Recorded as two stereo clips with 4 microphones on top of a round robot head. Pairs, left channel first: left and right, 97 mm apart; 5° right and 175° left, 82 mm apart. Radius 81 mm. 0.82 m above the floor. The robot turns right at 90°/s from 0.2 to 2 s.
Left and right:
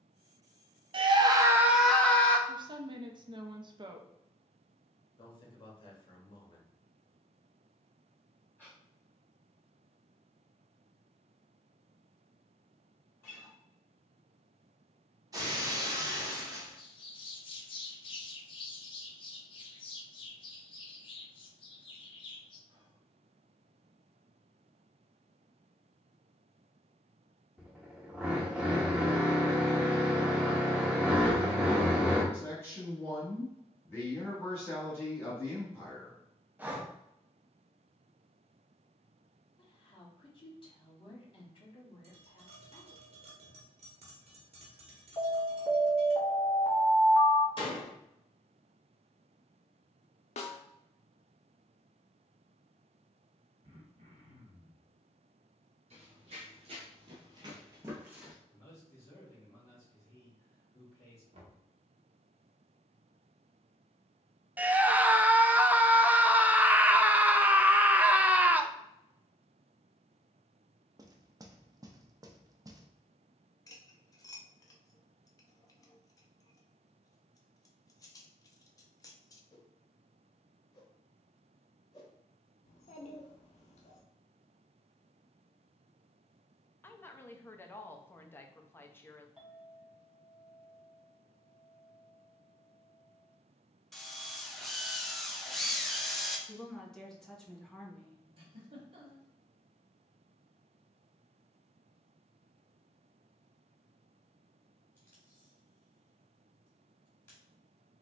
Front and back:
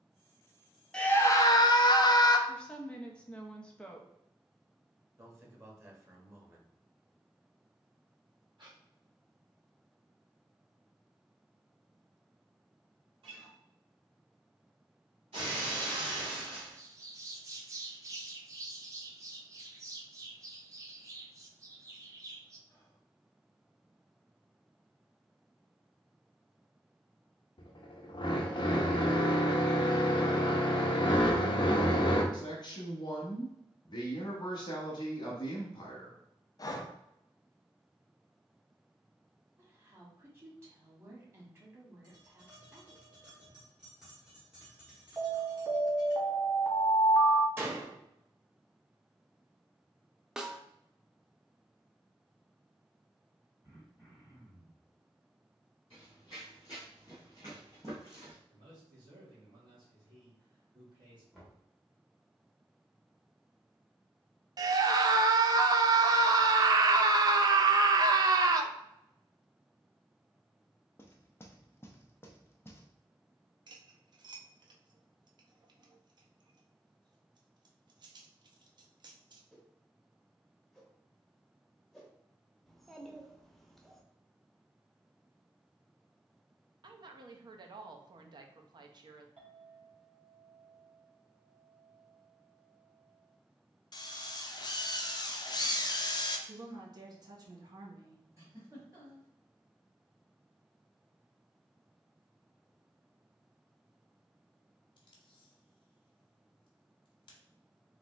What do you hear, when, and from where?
0.9 s a scream: 85° right, 0.6 m; by 2.4 s 15° left, 0.6 m
2.5 s a woman speaking: 80° right, 0.6 m
5.2 s a man speaking: 120° left, 1.4 m
8.6 s breathing: 160° left, 1.9 m
13.2 s a guitar: 155° left, 1.9 m
15.3 s breaking glass: 140° right, 1.2 m
16.8 s a bird: 125° left, 0.8 m
22.7 s whispering: 75° right, 1.1 m
27.6 s a drill: 10° right, 0.7 m
32.3 s a man speaking: 20° left, 0.9 m
36.6 s breathing: 25° right, 0.6 m
39.6 s a woman speaking: 120° left, 1.8 m
42.0 s tapping: 100° right, 1.2 m
45.2 s an alarm: 120° left, 1.9 m
47.6 s a door slam: 115° left, 1.2 m
50.4 s a snare drum: 90° left, 0.6 m
53.6 s throat clearing: 105° right, 1.5 m
55.9 s running footsteps: 95° right, 1.6 m; by 58.4 s 170° right, 0.8 m
58.5 s a man speaking: 150° left, 1.5 m
61.3 s knocking: 95° right, 1.1 m
64.6 s a scream: 160° right, 0.5 m
71.0 s knocking: 55° right, 0.5 m
73.7 s cutlery clinking: 145° left, 0.7 m
79.5 s a whoosh: 80° left, 0.6 m
82.7 s a child speaking: 85° left, 0.6 m
86.8 s a woman speaking: 155° left, 0.7 m
89.4 s a clink: straight behind, 1.9 m
93.9 s a drill: straight ahead, 0.6 m
96.5 s a woman speaking: 170° left, 1.0 m
98.4 s a giggle: 115° right, 1.1 m
105.0 s tape being pulled: 15° left, 0.9 m